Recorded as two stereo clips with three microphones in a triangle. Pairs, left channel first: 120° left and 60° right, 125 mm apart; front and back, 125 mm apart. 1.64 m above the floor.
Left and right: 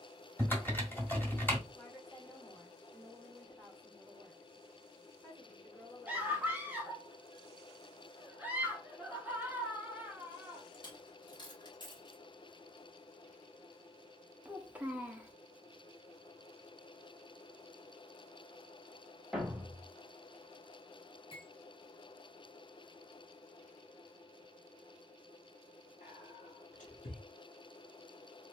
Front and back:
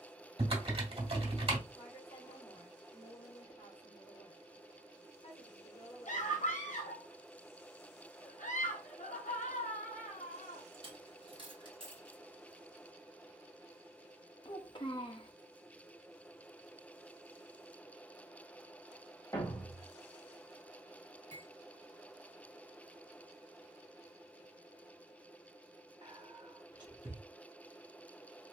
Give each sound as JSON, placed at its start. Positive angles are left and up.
{"t": 0.4, "sound": "typing on a keyboard", "azimuth_deg": -170, "distance_m": 1.6}
{"t": 1.8, "sound": "a woman speaking", "azimuth_deg": 40, "distance_m": 1.5}
{"t": 6.1, "sound": "a scream", "azimuth_deg": 15, "distance_m": 0.9}
{"t": 10.7, "sound": "a dropped coin", "azimuth_deg": 155, "distance_m": 1.3}
{"t": 14.4, "sound": "a child speaking", "azimuth_deg": 10, "distance_m": 0.5}
{"t": 19.3, "sound": "a thud", "azimuth_deg": 25, "distance_m": 1.0}
{"t": 21.3, "sound": "cutlery clinking", "azimuth_deg": 155, "distance_m": 1.5}
{"t": 26.0, "sound": "whispering", "azimuth_deg": 125, "distance_m": 1.0}